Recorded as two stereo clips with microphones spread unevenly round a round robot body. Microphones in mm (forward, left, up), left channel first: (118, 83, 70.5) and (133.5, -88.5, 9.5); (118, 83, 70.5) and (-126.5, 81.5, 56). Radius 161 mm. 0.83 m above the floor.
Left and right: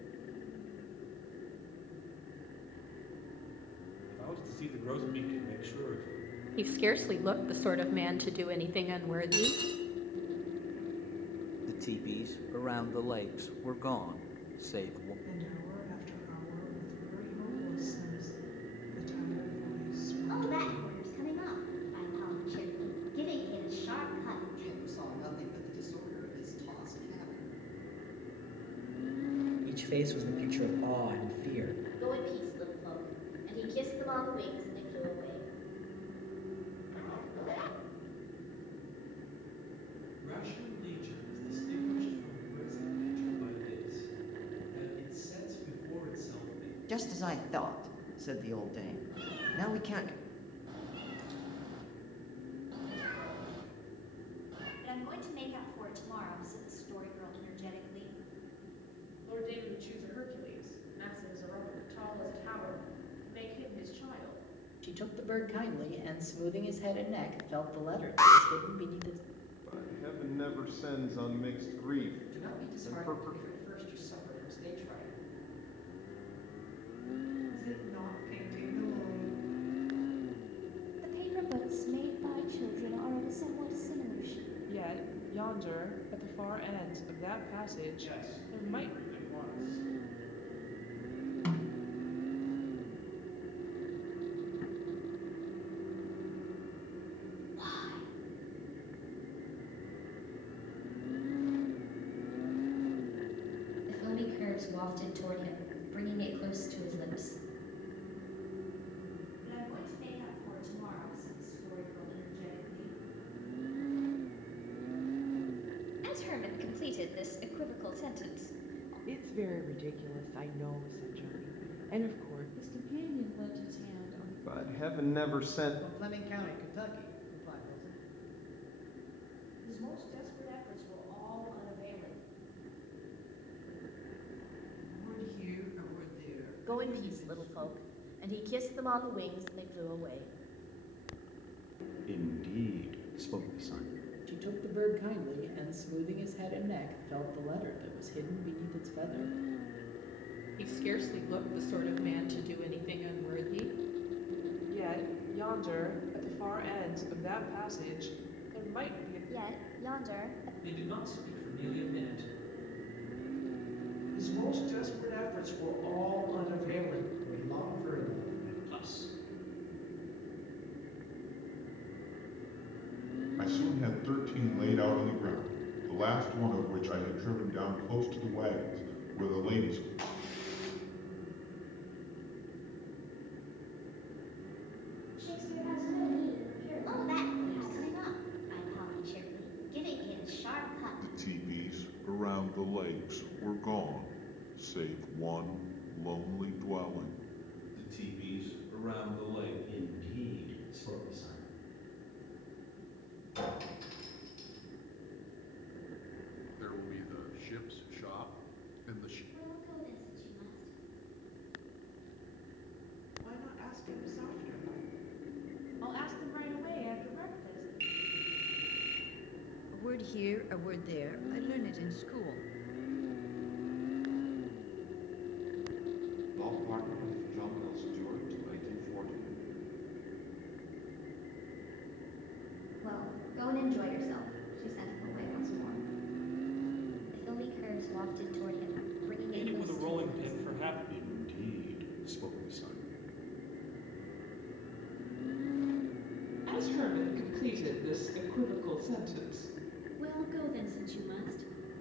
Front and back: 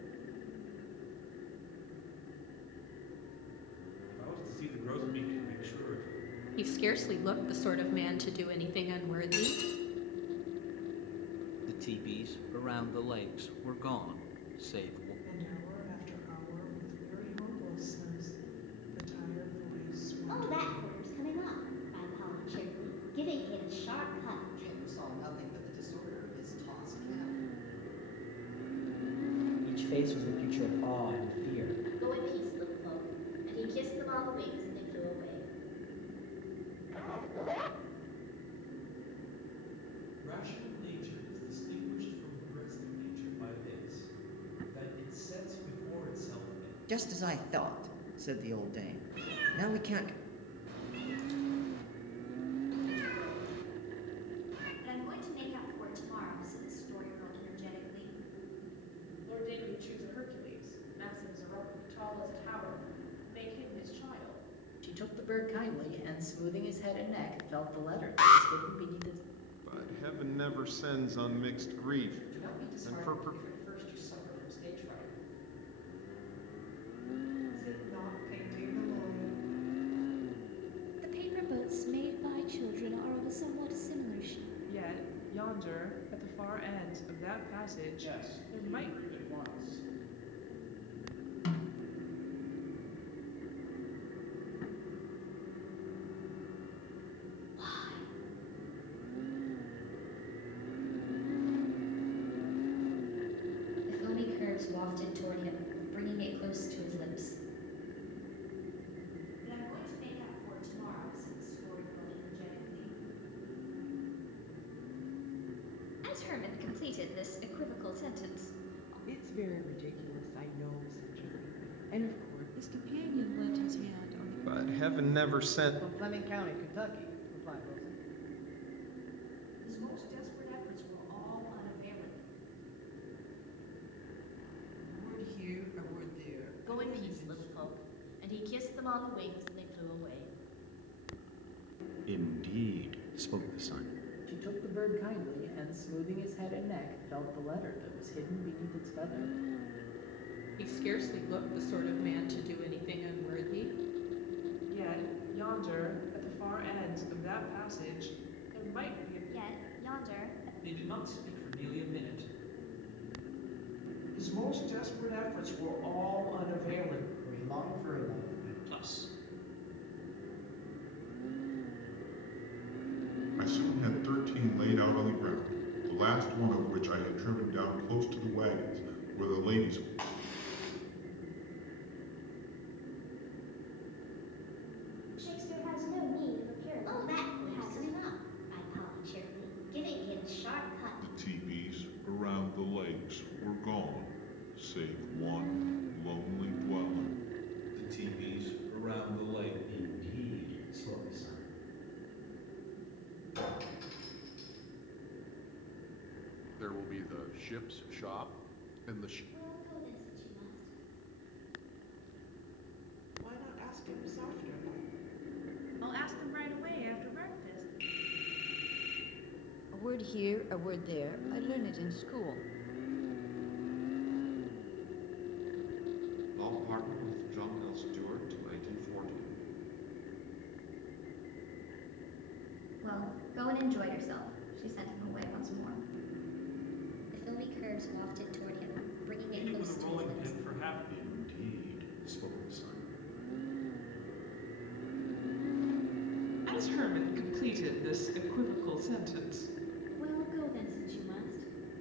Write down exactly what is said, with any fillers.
If I was to see the Grosbeak and make sure. He scarcely looked the sort of man to do anything unworthy. The teepees around the lakes were gone, save one. And hour after hour, with weary hopelessness, the tired voice went. Oh, that quarter's coming up, cried Polly cheerfully, giving Kate a sharp cut. Kate saw nothing but the disorder of his tossed cattle. Each face was a picture of awe and fear. Go in peace, little folk. And he kissed them on the wings and they flew away. Rational nature is distinguished from aggressive nature by this, that it sets before itself a... Just as I thought, said the old dame. Now we can't... But I'm going to make up for it tomorrow, said the Story Girl energetically. Lord David would choose a Hercules, massive as a rock, tall as a tower, make him his child. She took the bird kindly, and smoothing his head and neck, felt the letter that was hidden beneath its... Heaven never sends unmixed grief. Do not be disheartened per- if at first you suffer from stage fright. Is it not painting the moon? The paper boats made by children are of a somewhat similar shape. Yet, yonder, at the far end of that passage, yes, there might read it once. Wafted toward him, bringing it close to his lips. But I'm going to make up for it tomorrow, said the Story Girl energetically. As Herman completed this equivocal sentence. It's very ridiculous, I know, said Johnny. And of course, his companion left his hand on the... But heaven never sent... From Fleming County, Kentucky, replied Wilson. His most desperate efforts were all unavailing. Here or word there. Go in peace, little folk. And he kissed them on the wings and they flew away. Indeed, spoke the sun. She took the bird kindly, and smoothing his head and neck, felt the letter that was hidden beneath its feather. He scarcely looked the sort of man to do anything unworthy. Yet, yonder, at the far end of that passage, there might be a... Yet, yonder... They did not speak for nearly a minute. His most desperate efforts were all unavailing, for he longed for a life and us. I soon had thirteen laid out on the ground, the last one of which I had driven down close to the wagons, where the ladies were. Shakespeare has no need of a pyramid. Oh, that quarter's coming up, cried Polly cheerfully, giving Kate a sharp cut. The teepees around the lakes were gone, save one lonely dwelling. The teepees around the lake. Indeed, spoke the sun. There will be the ship's shop and the sh- Well, go then, since you must. Why not ask him softer? I'll ask them right away after breakfast. A word here, a word there. I learned it in school. Law partner with John L. Stewart till nineteen forty. Well, go and enjoy yourself. She sent him away once more. The filmy curves wafted toward him, bringing it close to his lips. With a rolling pin for half. Indeed, spoke the sun. As Herman completed this equivocal sentence. Well, go then, since you must.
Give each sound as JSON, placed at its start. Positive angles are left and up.
{"t": 4.1, "sound": "a man speaking", "azimuth_deg": 30, "distance_m": 2.5}
{"t": 6.6, "sound": "a woman speaking", "azimuth_deg": -20, "distance_m": 1.0}
{"t": 9.3, "sound": "dishes clattering", "azimuth_deg": -20, "distance_m": 1.2}
{"t": 11.7, "sound": "a man speaking", "azimuth_deg": 10, "distance_m": 0.8}
{"t": 15.2, "sound": "a woman speaking", "azimuth_deg": 60, "distance_m": 3.0}
{"t": 20.3, "sound": "a woman speaking", "azimuth_deg": 65, "distance_m": 1.6}
{"t": 24.6, "sound": "a man speaking", "azimuth_deg": 60, "distance_m": 5.5}
{"t": 29.6, "sound": "a man speaking", "azimuth_deg": -70, "distance_m": 1.1}
{"t": 32.0, "sound": "a woman speaking", "azimuth_deg": 50, "distance_m": 4.5}
{"t": 36.9, "sound": "a zipper", "azimuth_deg": 90, "distance_m": 1.0}
{"t": 40.2, "sound": "a man speaking", "azimuth_deg": 80, "distance_m": 4.5}
{"t": 46.9, "sound": "a man speaking", "azimuth_deg": -155, "distance_m": 0.8}
{"t": 49.1, "sound": "a cat meowing", "azimuth_deg": -175, "distance_m": 0.6}
{"t": 54.8, "sound": "a woman speaking", "azimuth_deg": 35, "distance_m": 3.0}
{"t": 59.3, "sound": "a woman speaking", "azimuth_deg": 60, "distance_m": 6.0}
{"t": 64.8, "sound": "a man speaking", "azimuth_deg": 35, "distance_m": 2.5}
{"t": 68.2, "sound": "an alarm", "azimuth_deg": 5, "distance_m": 1.0}
{"t": 69.7, "sound": "a man speaking", "azimuth_deg": -175, "distance_m": 0.7}
{"t": 72.3, "sound": "a man speaking", "azimuth_deg": 60, "distance_m": 6.0}
{"t": 77.5, "sound": "a woman speaking", "azimuth_deg": 80, "distance_m": 4.5}
{"t": 81.0, "sound": "a woman speaking", "azimuth_deg": -140, "distance_m": 0.8}
{"t": 84.7, "sound": "a woman speaking", "azimuth_deg": 25, "distance_m": 1.1}
{"t": 88.0, "sound": "a man speaking", "azimuth_deg": 110, "distance_m": 2.5}
{"t": 91.5, "sound": "a snare drum", "azimuth_deg": 25, "distance_m": 1.5}
{"t": 97.6, "sound": "whispering", "azimuth_deg": 35, "distance_m": 3.5}
{"t": 103.9, "sound": "a woman speaking", "azimuth_deg": 60, "distance_m": 5.5}
{"t": 109.5, "sound": "a woman speaking", "azimuth_deg": 65, "distance_m": 5.0}
{"t": 116.0, "sound": "a woman speaking", "azimuth_deg": 40, "distance_m": 1.5}
{"t": 119.1, "sound": "a woman speaking", "azimuth_deg": -30, "distance_m": 0.8}
{"t": 122.6, "sound": "a woman speaking", "azimuth_deg": -175, "distance_m": 0.9}
{"t": 124.5, "sound": "a man speaking", "azimuth_deg": -170, "distance_m": 0.6}
{"t": 125.8, "sound": "a man speaking", "azimuth_deg": 105, "distance_m": 1.1}
{"t": 129.6, "sound": "a woman speaking", "azimuth_deg": 180, "distance_m": 1.7}
{"t": 134.9, "sound": "a woman speaking", "azimuth_deg": 125, "distance_m": 3.5}
{"t": 136.7, "sound": "a woman speaking", "azimuth_deg": -15, "distance_m": 1.4}
{"t": 142.1, "sound": "a man speaking", "azimuth_deg": -160, "distance_m": 0.5}
{"t": 144.3, "sound": "a man speaking", "azimuth_deg": -85, "distance_m": 0.9}
{"t": 150.6, "sound": "a woman speaking", "azimuth_deg": 40, "distance_m": 1.2}
{"t": 154.7, "sound": "a woman speaking", "azimuth_deg": 25, "distance_m": 2.5}
{"t": 159.3, "sound": "a woman speaking", "azimuth_deg": -20, "distance_m": 1.2}
{"t": 160.6, "sound": "a man speaking", "azimuth_deg": 80, "distance_m": 5.5}
{"t": 164.1, "sound": "a woman speaking", "azimuth_deg": 65, "distance_m": 5.5}
{"t": 167.2, "sound": "a man speaking", "azimuth_deg": 90, "distance_m": 6.5}
{"t": 168.7, "sound": "a man speaking", "azimuth_deg": 145, "distance_m": 2.0}
{"t": 173.4, "sound": "a man speaking", "azimuth_deg": -165, "distance_m": 1.7}
{"t": 180.0, "sound": "a crack", "azimuth_deg": 85, "distance_m": 3.5}
{"t": 185.2, "sound": "a woman speaking", "azimuth_deg": 100, "distance_m": 3.0}
{"t": 186.8, "sound": "a woman speaking", "azimuth_deg": 55, "distance_m": 4.5}
{"t": 191.0, "sound": "a man speaking", "azimuth_deg": 10, "distance_m": 1.2}
{"t": 197.8, "sound": "a man speaking", "azimuth_deg": 135, "distance_m": 2.5}
{"t": 199.7, "sound": "a man speaking", "azimuth_deg": 50, "distance_m": 7.0}
{"t": 203.3, "sound": "a clink", "azimuth_deg": 50, "distance_m": 5.5}
{"t": 206.6, "sound": "a man speaking", "azimuth_deg": 95, "distance_m": 1.2}
{"t": 209.3, "sound": "a woman speaking", "azimuth_deg": 105, "distance_m": 4.5}
{"t": 213.2, "sound": "a woman speaking", "azimuth_deg": 115, "distance_m": 2.5}
{"t": 215.8, "sound": "a woman speaking", "azimuth_deg": 175, "distance_m": 1.3}
{"t": 217.8, "sound": "a phone ringing", "azimuth_deg": 25, "distance_m": 3.0}
{"t": 219.7, "sound": "a woman speaking", "azimuth_deg": 70, "distance_m": 0.6}
{"t": 226.3, "sound": "a man speaking", "azimuth_deg": 160, "distance_m": 1.4}
{"t": 232.8, "sound": "a woman speaking", "azimuth_deg": 150, "distance_m": 1.7}
{"t": 237.1, "sound": "a woman speaking", "azimuth_deg": -145, "distance_m": 1.1}
{"t": 239.3, "sound": "a man speaking", "azimuth_deg": -40, "distance_m": 1.7}
{"t": 240.9, "sound": "a man speaking", "azimuth_deg": 30, "distance_m": 2.0}
{"t": 246.5, "sound": "a woman speaking", "azimuth_deg": -145, "distance_m": 1.3}
{"t": 250.0, "sound": "a woman speaking", "azimuth_deg": -85, "distance_m": 0.8}